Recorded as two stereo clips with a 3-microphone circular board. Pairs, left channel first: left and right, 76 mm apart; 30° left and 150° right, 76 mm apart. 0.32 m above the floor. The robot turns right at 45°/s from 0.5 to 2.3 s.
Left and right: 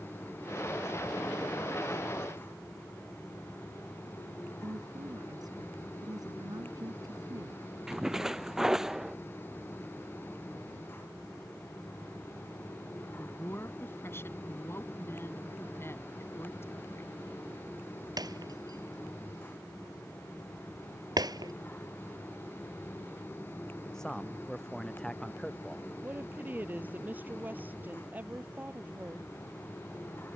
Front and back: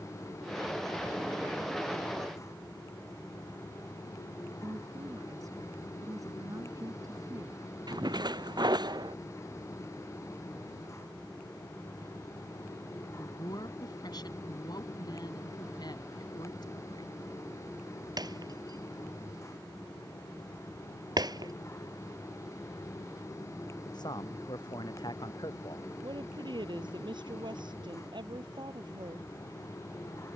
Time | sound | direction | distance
4.6 | a woman speaking | 115° right | ?
7.9 | a splash | 175° right | ?
13.2 | a woman speaking | 35° left | ?
18.2 | breaking glass | 120° right | ?
23.9 | a man speaking | 5° left | ?
26.0 | a woman speaking | 155° right | ?